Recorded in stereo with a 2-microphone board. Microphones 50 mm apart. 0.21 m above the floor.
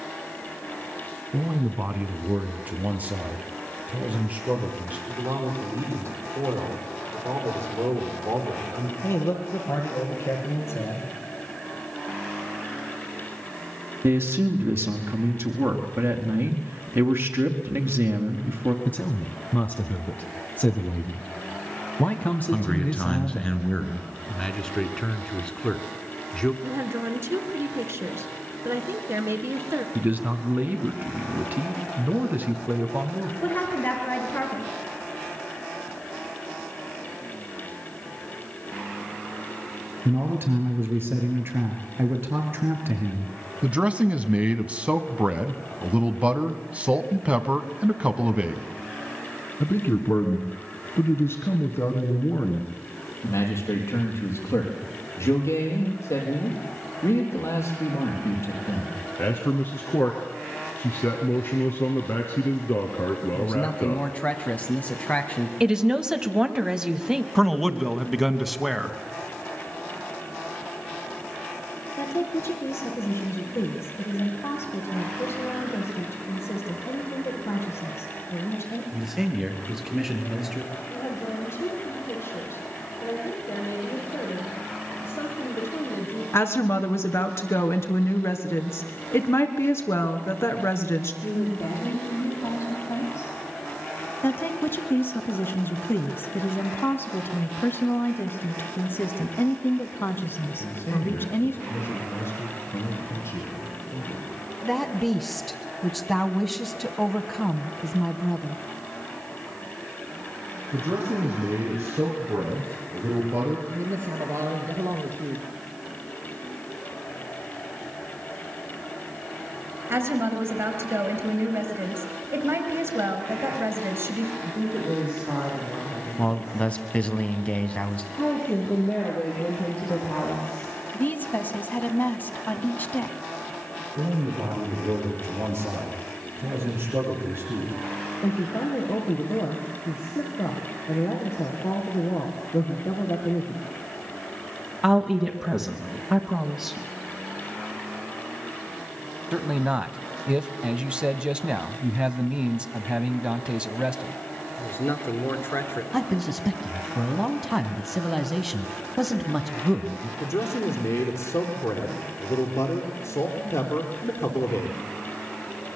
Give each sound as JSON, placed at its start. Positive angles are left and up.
{"t": 1.3, "sound": "a man speaking", "side_deg": -35, "distance_m": 1.5}
{"t": 5.1, "sound": "a man speaking", "side_deg": -80, "distance_m": 8.0}
{"t": 9.0, "sound": "a man speaking", "side_deg": 65, "distance_m": 6.5}
{"t": 14.0, "sound": "a man speaking", "side_deg": -60, "distance_m": 3.0}
{"t": 18.9, "sound": "a man speaking", "side_deg": 40, "distance_m": 1.3}
{"t": 22.5, "sound": "a man speaking", "side_deg": 20, "distance_m": 3.0}
{"t": 24.3, "sound": "a man speaking", "side_deg": 15, "distance_m": 1.7}
{"t": 26.6, "sound": "a woman speaking", "side_deg": -65, "distance_m": 2.0}
{"t": 29.9, "sound": "a man speaking", "side_deg": -40, "distance_m": 2.5}
{"t": 33.4, "sound": "a woman speaking", "side_deg": 40, "distance_m": 5.0}
{"t": 40.0, "sound": "a man speaking", "side_deg": -50, "distance_m": 3.0}
{"t": 43.6, "sound": "a man speaking", "side_deg": -25, "distance_m": 1.5}
{"t": 49.6, "sound": "a man speaking", "side_deg": 55, "distance_m": 2.5}
{"t": 53.2, "sound": "a man speaking", "side_deg": 75, "distance_m": 6.5}
{"t": 59.2, "sound": "a man speaking", "side_deg": 60, "distance_m": 2.5}
{"t": 63.3, "sound": "a man speaking", "side_deg": 35, "distance_m": 2.0}
{"t": 65.6, "sound": "a woman speaking", "side_deg": -15, "distance_m": 1.6}
{"t": 67.3, "sound": "a man speaking", "side_deg": -5, "distance_m": 1.4}
{"t": 72.0, "sound": "a woman speaking", "side_deg": 65, "distance_m": 5.5}
{"t": 78.9, "sound": "a man speaking", "side_deg": -10, "distance_m": 5.0}
{"t": 80.9, "sound": "a woman speaking", "side_deg": 60, "distance_m": 8.0}
{"t": 86.3, "sound": "a woman speaking", "side_deg": 65, "distance_m": 2.5}
{"t": 91.2, "sound": "a woman speaking", "side_deg": 80, "distance_m": 9.5}
{"t": 94.2, "sound": "a woman speaking", "side_deg": 50, "distance_m": 1.7}
{"t": 100.6, "sound": "a man speaking", "side_deg": 60, "distance_m": 8.0}
{"t": 104.6, "sound": "a woman speaking", "side_deg": 0, "distance_m": 1.2}
{"t": 110.7, "sound": "a man speaking", "side_deg": -65, "distance_m": 5.0}
{"t": 113.7, "sound": "a man speaking", "side_deg": -75, "distance_m": 10.0}
{"t": 119.9, "sound": "a woman speaking", "side_deg": -60, "distance_m": 4.5}
{"t": 124.4, "sound": "a woman speaking", "side_deg": -25, "distance_m": 9.0}
{"t": 126.2, "sound": "a man speaking", "side_deg": 25, "distance_m": 1.9}
{"t": 128.1, "sound": "a woman speaking", "side_deg": 30, "distance_m": 5.5}
{"t": 130.9, "sound": "a woman speaking", "side_deg": 40, "distance_m": 1.5}
{"t": 134.0, "sound": "a man speaking", "side_deg": -60, "distance_m": 9.0}
{"t": 138.2, "sound": "a woman speaking", "side_deg": 70, "distance_m": 4.5}
{"t": 144.8, "sound": "a woman speaking", "side_deg": -10, "distance_m": 1.5}
{"t": 149.3, "sound": "a man speaking", "side_deg": -20, "distance_m": 1.0}
{"t": 154.6, "sound": "a man speaking", "side_deg": 55, "distance_m": 2.5}
{"t": 155.9, "sound": "a man speaking", "side_deg": -5, "distance_m": 1.4}
{"t": 160.2, "sound": "a man speaking", "side_deg": 75, "distance_m": 4.5}